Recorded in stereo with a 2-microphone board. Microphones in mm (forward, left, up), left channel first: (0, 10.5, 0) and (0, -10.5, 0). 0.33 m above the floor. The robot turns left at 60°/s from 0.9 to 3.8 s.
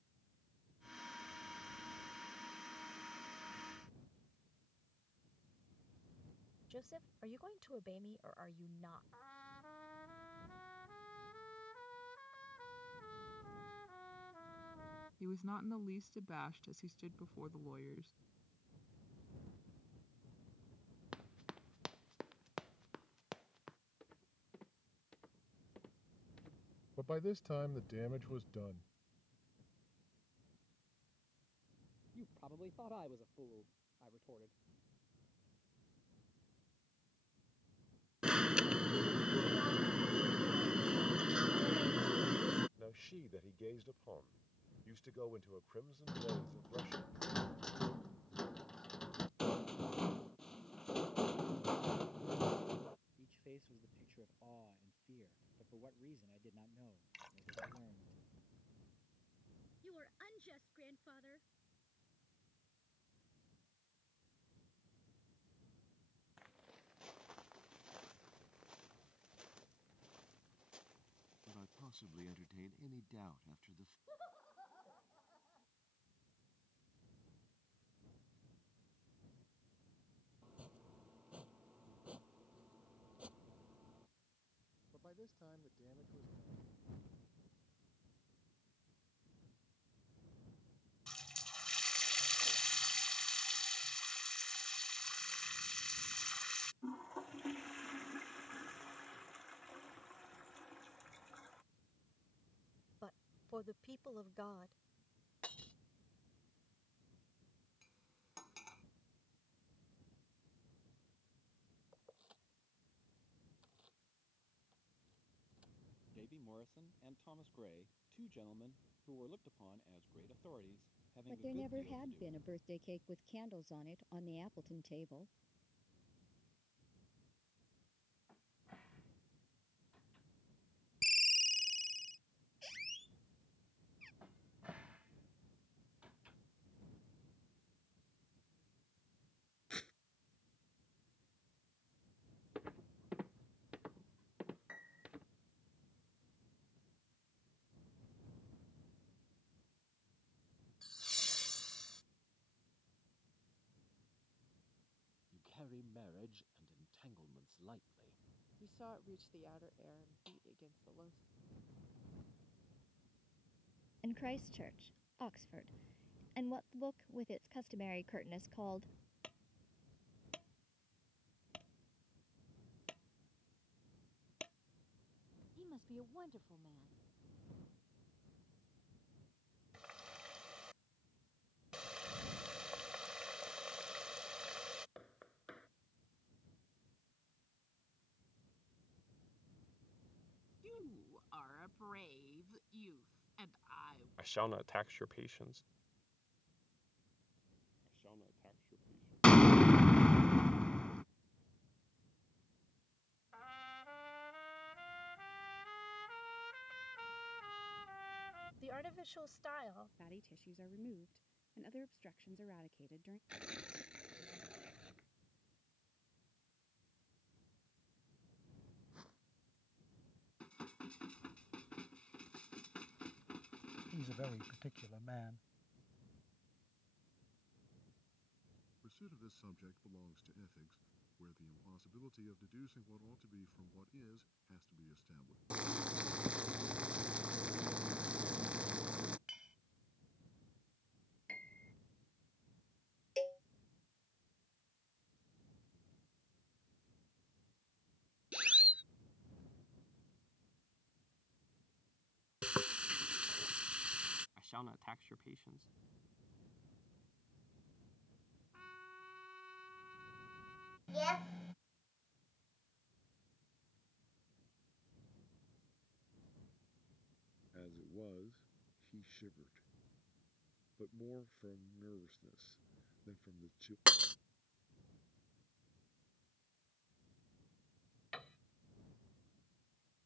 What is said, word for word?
Joseph, are you going to obey me or are you not? He was not in the least abashed as he stood before the lawyers. But by this time the damage was done. You probably thought I was a fool, I retorted. Now she that he gazed upon used to go into a crimson blaze of blushing. Each face was the picture of awe and fear, but for what reason I did not know, never to learn. You are unjust, grandfather. Could I possibly entertain any doubt after the... But by this time the damage was done. But for the people of God, J B Morrison and Thomas Gray, two gentlemen who were looked upon as great authorities, having but there never had been a birthday cake with candles on it on the Appleton table. Carry marriage and entanglements lightly. We saw it reach the outer air and beat against the low... In Christ Church, Oxford, and what the book with its customary curtness called... He must be a wonderful man. You are a brave youth, and I... I shall not tax your patience. I shall not tax your patience. The artificial style. Fatty tissues are removed, and other obstructions eradicated during... He's a very particular man. Pursuit of this subject belongs to ethics, where the impossibility of deducing what ought to be from what is has to be established. I shall not tax your patience. Yes. As it was, he shivered, but more from nervousness than from the chill.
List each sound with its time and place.
6.7 s a woman speaking: 25° right (ahead or behind)
9.1 s a trumpet: 65° left (ahead or behind)
15.2 s a woman speaking: 5° right (ahead or behind)
21.1 s running footsteps: 55° right (ahead or behind); by 23.8 s 20° right (ahead or behind)
24.0 s footsteps: 55° left (ahead or behind); by 26.6 s 50° left (ahead or behind)
27.0 s a man speaking: centre (ahead or behind)
32.1 s a man speaking: 20° right (ahead or behind)
38.2 s an alarm: 40° right (ahead or behind)
42.8 s a man speaking: 5° right (ahead or behind)
46.1 s a rattle: 25° left (ahead or behind)
49.4 s a rattle: 30° left (ahead or behind)
53.2 s a man speaking: 65° right (ahead or behind)
57.1 s dripping: 5° right (ahead or behind)
59.8 s a woman speaking: 55° left (ahead or behind)
66.4 s footsteps: 20° right (ahead or behind); by 72.5 s 55° right (ahead or behind)
71.5 s a man speaking: 50° right (ahead or behind)
74.1 s laughter: 60° left (ahead or behind)
80.4 s chopping: 80° right
84.9 s a man speaking: 20° left (ahead or behind)
91.1 s a running tap: 35° left (ahead or behind)
96.8 s a toilet flushing: 5° left (ahead or behind)
103.0 s a woman speaking: centre (ahead or behind)
105.4 s breaking glass: 80° left
107.8 s cutlery clinking: 15° right (ahead or behind)
111.9 s keys jangling: 85° right
116.2 s a man speaking: 35° left (ahead or behind)
121.3 s a woman speaking: centre (ahead or behind)
128.3 s a cupboard door: 35° left (ahead or behind)
131.0 s a ringtone: 5° left (ahead or behind)
132.6 s a squeak: 10° left (ahead or behind)
134.2 s a cupboard door: 85° right
139.7 s tearing paper: 35° left (ahead or behind)
142.6 s footsteps: 65° right (ahead or behind); by 145.3 s 85° right
144.7 s a piano: 75° right (ahead or behind)
150.8 s laughter: 30° left (ahead or behind)
155.3 s a man speaking: 50° right (ahead or behind)
158.6 s a woman speaking: 40° right (ahead or behind)
160.3 s a snare drum: 40° right (ahead or behind)
164.0 s a woman speaking: 40° left (ahead or behind)
169.2 s a clunk: 60° left (ahead or behind)
175.6 s a woman speaking: 70° right (ahead or behind)
179.7 s a running tap: 40° right (ahead or behind)
185.0 s knocking: 35° left (ahead or behind)
190.6 s a woman speaking: 10° left (ahead or behind)
194.2 s a man speaking: centre (ahead or behind)
197.8 s a man speaking: 35° left (ahead or behind)
199.2 s an explosion: 65° left (ahead or behind)
203.3 s a trumpet: 5° right (ahead or behind)
208.6 s a woman speaking: 5° right (ahead or behind)
210.0 s a woman speaking: 55° left (ahead or behind)
213.3 s tearing paper: 55° right (ahead or behind)
218.9 s a whoosh: 65° right (ahead or behind)
220.4 s dishes clattering: 70° left (ahead or behind)
223.9 s a man speaking: 10° left (ahead or behind)
228.8 s a man speaking: 5° right (ahead or behind)
235.5 s boiling: 80° right
239.3 s a clink: 35° right (ahead or behind)
241.3 s a piano: 80° left
243.2 s a cowbell: 10° left (ahead or behind)
248.3 s a siren: 75° right (ahead or behind)
252.4 s frying: 65° right (ahead or behind)
254.4 s a man speaking: 60° right (ahead or behind)
258.5 s a trumpet: 55° right (ahead or behind)
260.9 s a child speaking: 5° left (ahead or behind)
267.5 s a man speaking: 35° left (ahead or behind)
273.9 s breaking glass: 80° right
278.1 s a piano: 35° left (ahead or behind)